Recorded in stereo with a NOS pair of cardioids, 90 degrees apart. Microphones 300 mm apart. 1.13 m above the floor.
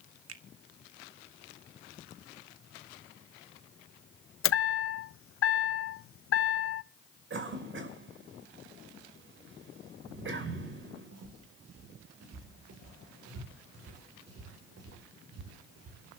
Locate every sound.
0.3 s a finger snap: 45° right, 1.7 m
4.4 s a chime: 45° left, 0.7 m
7.3 s a cough: 40° right, 5.5 m
10.7 s footsteps: 55° right, 7 m